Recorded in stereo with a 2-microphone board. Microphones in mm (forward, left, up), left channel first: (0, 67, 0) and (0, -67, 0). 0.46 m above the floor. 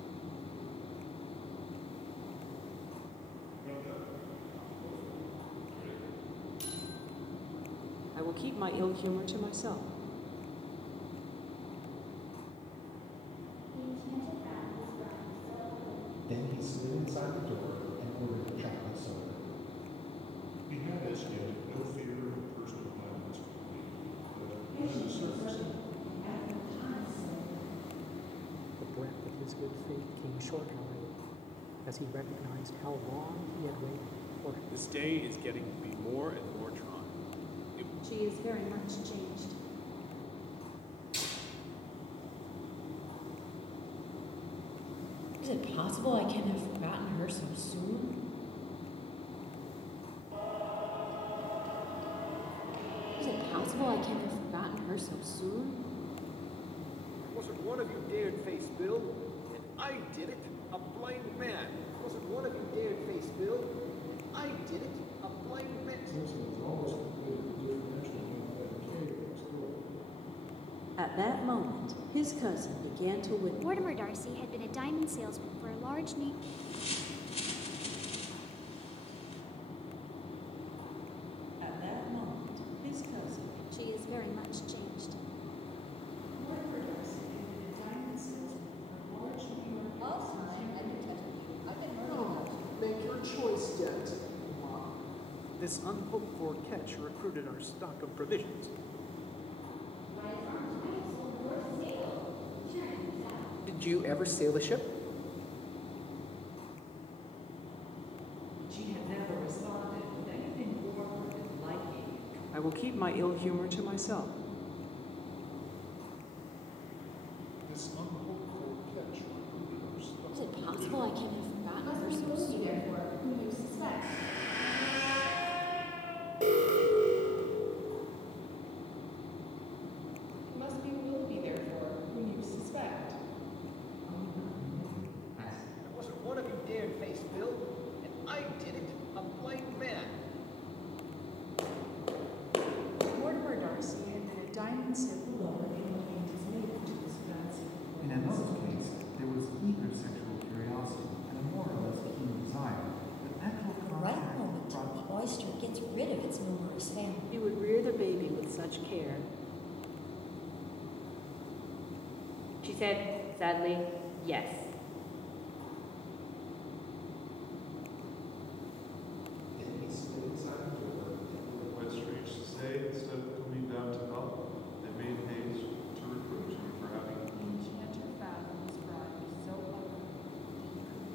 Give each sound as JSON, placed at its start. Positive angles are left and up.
{"t": 3.6, "sound": "a bicycle bell", "side_deg": 10, "distance_m": 5.5}
{"t": 8.2, "sound": "a woman speaking", "side_deg": -35, "distance_m": 0.9}
{"t": 13.7, "sound": "a woman speaking", "side_deg": -10, "distance_m": 8.5}
{"t": 16.3, "sound": "a man speaking", "side_deg": -65, "distance_m": 2.5}
{"t": 20.7, "sound": "a man speaking", "side_deg": -60, "distance_m": 5.0}
{"t": 24.7, "sound": "a woman speaking", "side_deg": 50, "distance_m": 5.0}
{"t": 28.8, "sound": "a man speaking", "side_deg": -25, "distance_m": 0.8}
{"t": 34.7, "sound": "a man speaking", "side_deg": -15, "distance_m": 0.7}
{"t": 38.0, "sound": "a woman speaking", "side_deg": 30, "distance_m": 1.0}
{"t": 41.1, "sound": "a splash", "side_deg": 40, "distance_m": 8.5}
{"t": 45.4, "sound": "a woman speaking", "side_deg": 65, "distance_m": 1.7}
{"t": 50.3, "sound": "singing", "side_deg": -75, "distance_m": 4.0}
{"t": 53.2, "sound": "a woman speaking", "side_deg": -30, "distance_m": 1.1}
{"t": 57.2, "sound": "a man speaking", "side_deg": -15, "distance_m": 1.1}
{"t": 61.9, "sound": "a man speaking", "side_deg": -25, "distance_m": 1.0}
{"t": 66.1, "sound": "a man speaking", "side_deg": 55, "distance_m": 3.5}
{"t": 71.0, "sound": "a woman speaking", "side_deg": -30, "distance_m": 1.0}
{"t": 73.6, "sound": "a woman speaking", "side_deg": -5, "distance_m": 0.8}
{"t": 76.4, "sound": "a bird", "side_deg": 50, "distance_m": 2.0}
{"t": 81.6, "sound": "a woman speaking", "side_deg": -70, "distance_m": 2.5}
{"t": 83.7, "sound": "a woman speaking", "side_deg": 30, "distance_m": 1.0}
{"t": 86.4, "sound": "a woman speaking", "side_deg": 50, "distance_m": 5.5}
{"t": 90.0, "sound": "a woman speaking", "side_deg": -40, "distance_m": 3.0}
{"t": 92.0, "sound": "a woman speaking", "side_deg": 35, "distance_m": 1.6}
{"t": 95.6, "sound": "a man speaking", "side_deg": 15, "distance_m": 0.9}
{"t": 100.1, "sound": "a woman speaking", "side_deg": 55, "distance_m": 7.0}
{"t": 103.6, "sound": "a man speaking", "side_deg": 15, "distance_m": 0.8}
{"t": 108.6, "sound": "a woman speaking", "side_deg": -5, "distance_m": 8.5}
{"t": 112.5, "sound": "a woman speaking", "side_deg": 15, "distance_m": 0.9}
{"t": 117.7, "sound": "a man speaking", "side_deg": 55, "distance_m": 2.0}
{"t": 120.3, "sound": "a woman speaking", "side_deg": -35, "distance_m": 1.4}
{"t": 121.7, "sound": "a woman speaking", "side_deg": 35, "distance_m": 4.0}
{"t": 124.0, "sound": "a squeak", "side_deg": 20, "distance_m": 5.0}
{"t": 126.4, "sound": "an alarm", "side_deg": -75, "distance_m": 1.5}
{"t": 130.5, "sound": "a woman speaking", "side_deg": -55, "distance_m": 3.5}
{"t": 134.1, "sound": "a man speaking", "side_deg": -10, "distance_m": 4.5}
{"t": 135.8, "sound": "a man speaking", "side_deg": 5, "distance_m": 2.5}
{"t": 141.6, "sound": "a clap", "side_deg": 45, "distance_m": 1.8}
{"t": 143.2, "sound": "a woman speaking", "side_deg": -25, "distance_m": 2.5}
{"t": 145.3, "sound": "a woman speaking", "side_deg": -50, "distance_m": 7.5}
{"t": 148.0, "sound": "a man speaking", "side_deg": 15, "distance_m": 3.0}
{"t": 153.8, "sound": "a woman speaking", "side_deg": 45, "distance_m": 2.0}
{"t": 157.3, "sound": "a woman speaking", "side_deg": -15, "distance_m": 1.3}
{"t": 162.6, "sound": "a woman speaking", "side_deg": -10, "distance_m": 0.9}
{"t": 169.6, "sound": "a man speaking", "side_deg": 70, "distance_m": 6.0}
{"t": 171.7, "sound": "a man speaking", "side_deg": 5, "distance_m": 4.0}
{"t": 177.3, "sound": "a woman speaking", "side_deg": 0, "distance_m": 3.5}